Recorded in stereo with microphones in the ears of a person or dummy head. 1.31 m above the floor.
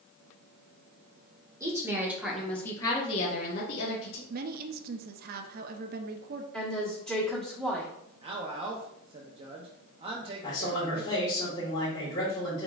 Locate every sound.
1.6 s a woman speaking: 20° right (ahead or behind), 1.8 m; by 4.2 s 70° left (ahead or behind), 1.5 m
4.3 s a woman speaking: 55° right (ahead or behind), 0.6 m
6.5 s a woman speaking: 10° left (ahead or behind), 1.7 m
8.2 s a man speaking: 20° right (ahead or behind), 0.7 m
10.4 s a man speaking: 25° left (ahead or behind), 1.6 m